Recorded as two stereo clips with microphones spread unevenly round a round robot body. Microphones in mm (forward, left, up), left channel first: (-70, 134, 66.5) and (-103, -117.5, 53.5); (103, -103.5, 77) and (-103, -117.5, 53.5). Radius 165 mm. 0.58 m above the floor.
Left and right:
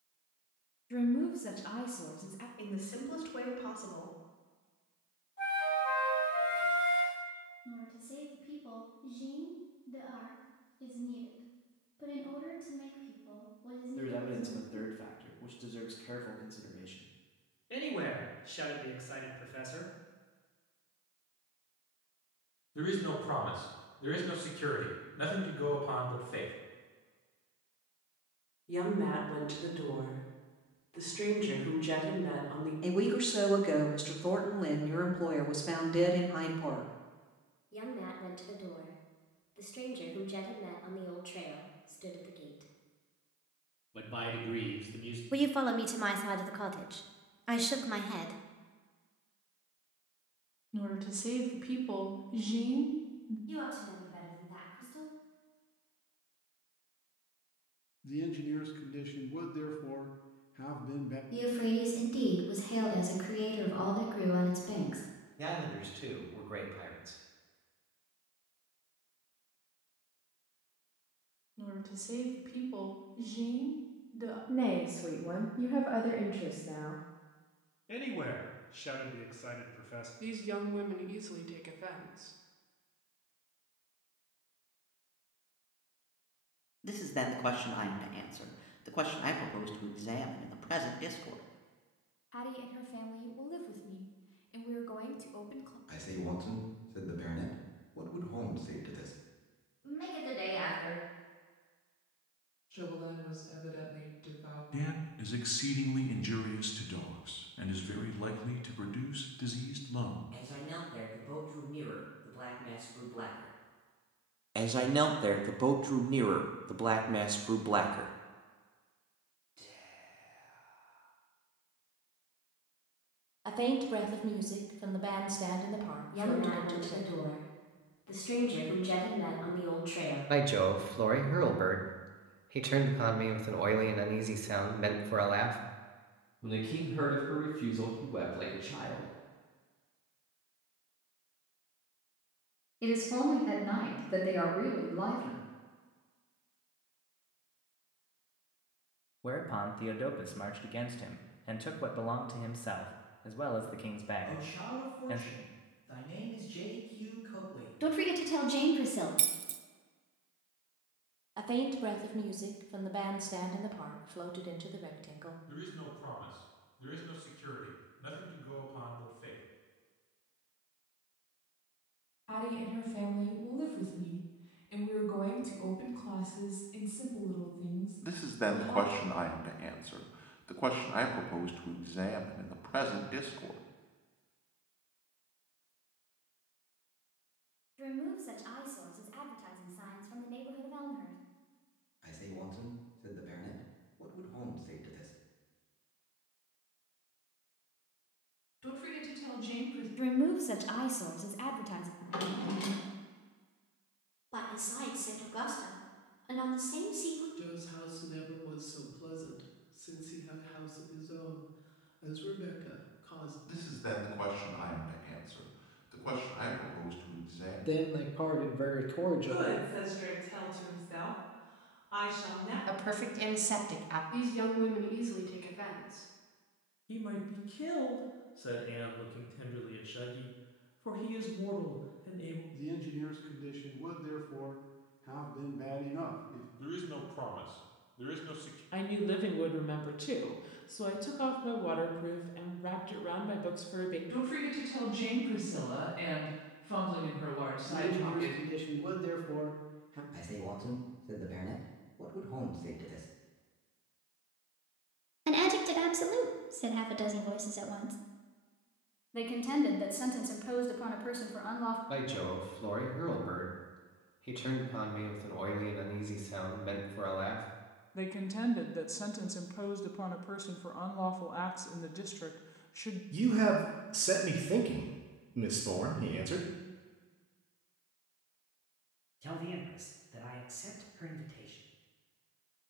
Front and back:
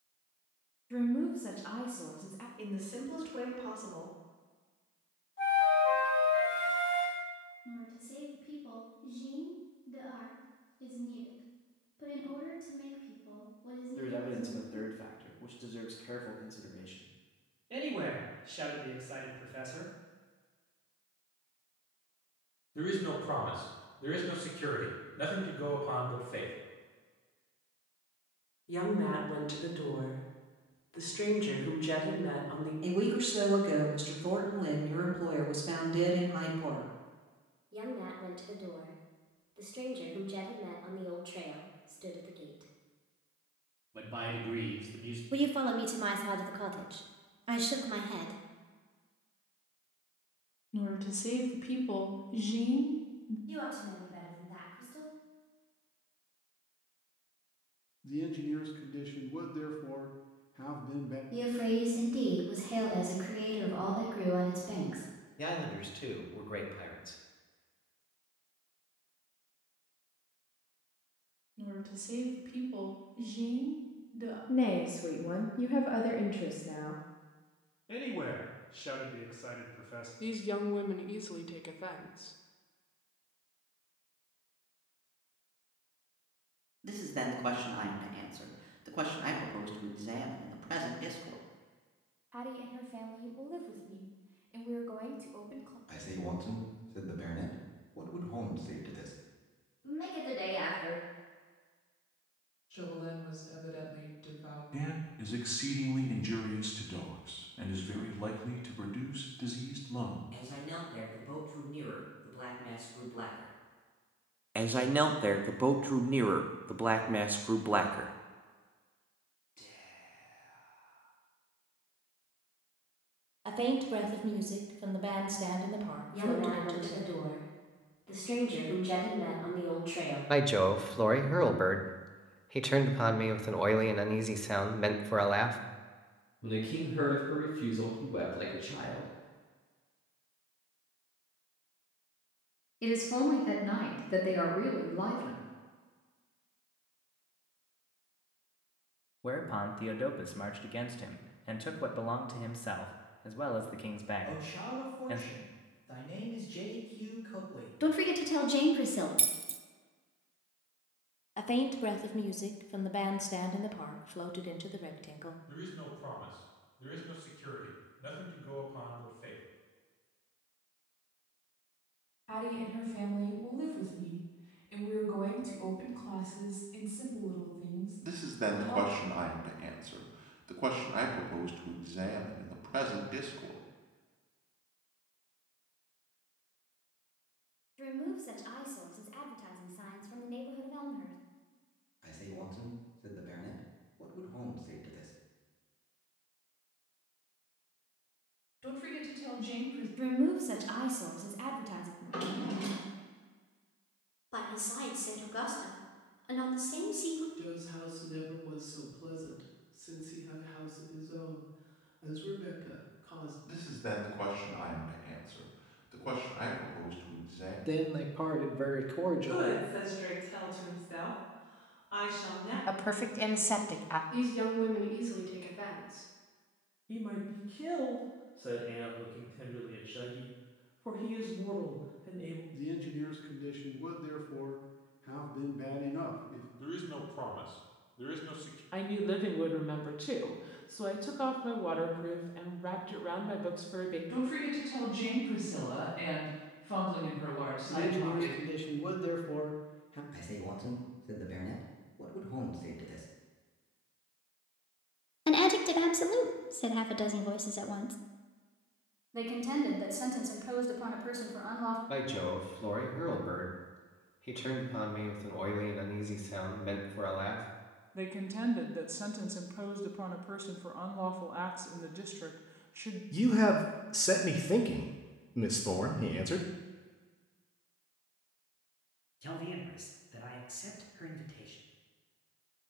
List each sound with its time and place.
0.9 s a woman speaking: 90° left, 0.7 m
2.6 s a woman speaking: 125° left, 2 m
5.4 s a flute: 35° left, 1.4 m
7.7 s a woman speaking: 20° left, 1.4 m
14.0 s a man speaking: 35° left, 0.9 m
17.7 s a man speaking: 120° left, 1.7 m
22.8 s a man speaking: 45° left, 1.6 m
28.7 s a woman speaking: 15° left, 1.7 m
32.8 s a woman speaking: 170° left, 1.3 m
37.7 s a woman speaking: 135° left, 1.6 m
43.9 s a man speaking: 130° left, 1.4 m
45.3 s a woman speaking: 175° left, 0.8 m
50.7 s a woman speaking: 20° right, 0.9 m
53.5 s a woman speaking: 50° left, 2.5 m
58.0 s a man speaking: 65° left, 0.6 m
61.3 s a woman speaking: 105° left, 1.2 m
65.4 s a man speaking: 25° right, 1.2 m
71.6 s a woman speaking: 170° right, 1.5 m
74.5 s a woman speaking: 5° left, 0.7 m
77.9 s a man speaking: 55° left, 0.8 m
80.2 s a woman speaking: 60° right, 0.7 m
86.8 s a man speaking: 145° left, 0.9 m
92.3 s a woman speaking: 105° left, 0.9 m
95.9 s a man speaking: 60° left, 1.4 m
99.8 s a woman speaking: 40° left, 2 m
102.7 s a woman speaking: 20° left, 2.5 m
104.7 s a man speaking: 85° left, 0.9 m
110.3 s a man speaking: 15° right, 2.5 m
114.5 s a man speaking: 125° right, 0.6 m
119.6 s whispering: 35° right, 1.6 m
123.5 s a woman speaking: 155° right, 1.1 m
126.1 s a woman speaking: 70° left, 0.9 m
130.3 s a man speaking: 90° right, 0.7 m
136.4 s a man speaking: 10° right, 1.6 m
142.8 s a woman speaking: 5° left, 1.0 m
149.2 s a man speaking: 40° left, 0.6 m
154.2 s a man speaking: 40° left, 2 m
157.8 s a woman speaking: 20° left, 0.9 m
159.2 s keys jangling: 125° right, 0.5 m
161.4 s a woman speaking: 40° right, 0.7 m
165.5 s a man speaking: 50° left, 2.5 m
172.3 s a woman speaking: 65° left, 2 m
178.0 s a man speaking: 165° left, 0.9 m
187.8 s a woman speaking: 25° right, 1.3 m
192.0 s a man speaking: 45° left, 1.7 m
198.6 s a woman speaking: 55° left, 2 m
200.0 s a woman speaking: 145° left, 0.9 m
202.0 s a drawer: 70° left, 0.7 m
204.3 s a woman speaking: 10° left, 1.8 m
207.4 s a woman speaking: 110° left, 1.8 m
213.4 s a man speaking: 65° left, 1.7 m
217.7 s a man speaking: 115° left, 0.9 m
219.3 s a woman speaking: 10° left, 2.5 m
222.7 s a woman speaking: 80° right, 0.8 m
224.1 s a woman speaking: 30° left, 2.5 m
226.9 s a man speaking: 90° left, 0.9 m
232.5 s a man speaking: 5° left, 1.2 m
236.6 s a man speaking: 45° left, 1.1 m
238.7 s a woman speaking: 95° left, 0.8 m
244.1 s a woman speaking: 40° left, 1.7 m
247.7 s a man speaking: 50° right, 1.1 m
250.1 s a man speaking: 20° right, 2 m
255.3 s a woman speaking: 55° right, 0.7 m
259.1 s a woman speaking: 160° left, 1.2 m
261.9 s a man speaking: 35° left, 1.1 m
267.9 s a woman speaking: 150° left, 0.6 m
273.1 s a man speaking: 70° right, 0.7 m
279.2 s a man speaking: 25° right, 1.9 m